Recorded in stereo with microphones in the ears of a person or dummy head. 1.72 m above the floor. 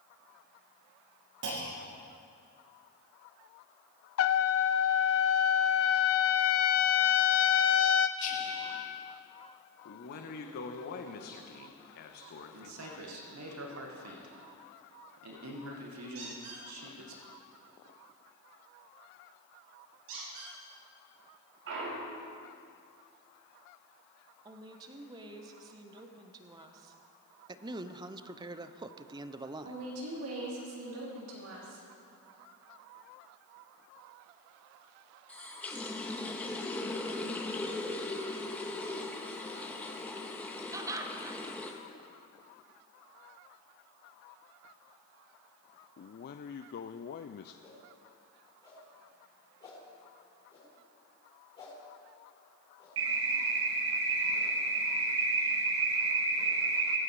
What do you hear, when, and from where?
1.4 s a clunk: 60° right (ahead or behind), 2 m
4.2 s a trumpet: 80° left, 0.7 m
8.2 s whispering: 45° left (ahead or behind), 2.5 m
9.8 s a man speaking: 55° left (ahead or behind), 1.4 m
12.5 s a man speaking: 75° right (ahead or behind), 2 m
16.1 s a squeak: 75° right (ahead or behind), 6.5 m
21.7 s a clunk: 70° right (ahead or behind), 3 m
24.4 s a woman speaking: 20° right (ahead or behind), 1.0 m
27.5 s a man speaking: 20° right (ahead or behind), 0.7 m
29.6 s a woman speaking: 80° right, 2.5 m
35.3 s a running tap: 10° left (ahead or behind), 1.3 m
40.7 s laughter: 15° right (ahead or behind), 1.7 m
46.0 s a man speaking: 50° left (ahead or behind), 0.5 m
47.6 s a whoosh: 30° left (ahead or behind), 4.5 m
53.0 s an alarm: 60° right (ahead or behind), 1.3 m